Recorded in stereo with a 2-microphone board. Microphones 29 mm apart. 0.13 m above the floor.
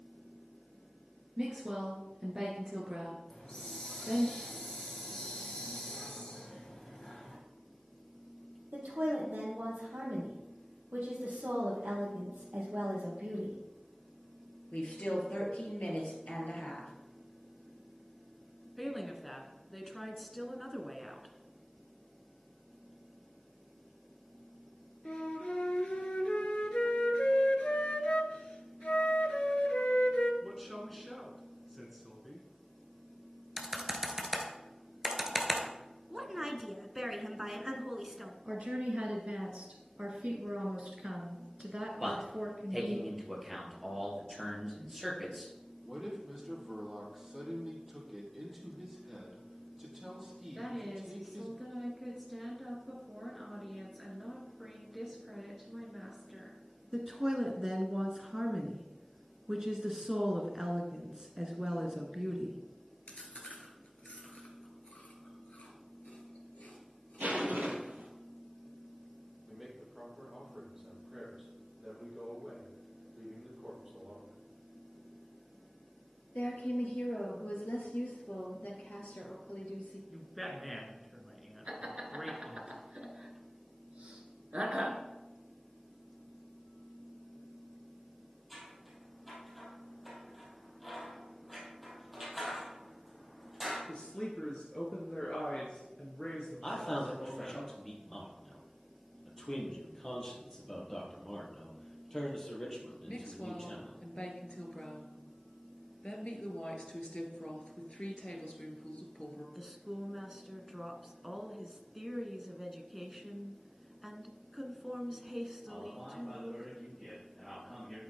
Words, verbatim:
Mix well and bake until brown. Then the toilet then wants harmony, which is the soul of elegance as well as of beauty. We've still thirteen minutes and a half. Failing of that, they tried still another way out. What shall we shout? Said Sylvie. What an idea, bury him by an unholy stone. Our journey had advanced. Our feet were almost come. To that but, fork taking into account all the turns and circuits. What if Mister Verloc suddenly took it into his head to tell Steve that is, he told that I could stand up before an audience and not bring discredit to my master. The toilet then wants harmony, which is the soul of elegance as well as of beauty. We make the proper offerings and prayers, then we go away, leaving the corpse alone. There came a hero who was less useful than Castor or Polydeuces. You bad man, returned my aunt. Great aunt. The sleepers opened their eyes and raised them. I found it refreshing to meet Martineau. A twinge of conscience about Doctor Martineau turned Sir Richmond into Mix a new well channel. And bake until brown. Then beat the whites to a stiff froth with three tablespoonfuls of pulver. The schoolmaster drops all his theories of education and conforms hastily I'll to... I'll find by the verdict you get, and I'll come here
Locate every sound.
1.4 s a woman speaking: 25° right (ahead or behind), 1.9 m
3.3 s a hiss: 30° left (ahead or behind), 5.5 m
8.7 s a woman speaking: 70° right (ahead or behind), 3.5 m
14.7 s a woman speaking: 50° left (ahead or behind), 3 m
18.8 s a woman speaking: centre (ahead or behind), 1.2 m
25.1 s a flute: 45° left (ahead or behind), 0.9 m
30.4 s a man speaking: centre (ahead or behind), 1.6 m
33.6 s typing on a keyboard: 15° right (ahead or behind), 1.2 m
36.1 s a woman speaking: 20° right (ahead or behind), 1.1 m
38.5 s a woman speaking: 45° right (ahead or behind), 1.5 m
42.0 s a man speaking: 15° right (ahead or behind), 3 m
45.9 s a man speaking: 25° right (ahead or behind), 3.5 m
50.5 s a woman speaking: 15° right (ahead or behind), 2.0 m
56.9 s a woman speaking: 25° right (ahead or behind), 1.3 m
63.1 s chewing: 55° left (ahead or behind), 2 m
67.2 s a zipper: 65° right (ahead or behind), 1.8 m
69.5 s a man speaking: 25° right (ahead or behind), 4.5 m
76.3 s a woman speaking: 55° left (ahead or behind), 2.5 m
80.1 s a man speaking: 5° right (ahead or behind), 1.4 m
81.7 s laughter: 45° right (ahead or behind), 1.8 m
88.5 s scissors: 10° right (ahead or behind), 3.5 m
93.9 s a woman speaking: 40° left (ahead or behind), 1.7 m
96.6 s a man speaking: 25° left (ahead or behind), 3 m
103.1 s a woman speaking: 40° left (ahead or behind), 1.9 m
109.5 s a woman speaking: 20° right (ahead or behind), 1.1 m
115.7 s a man speaking: 15° left (ahead or behind), 5.5 m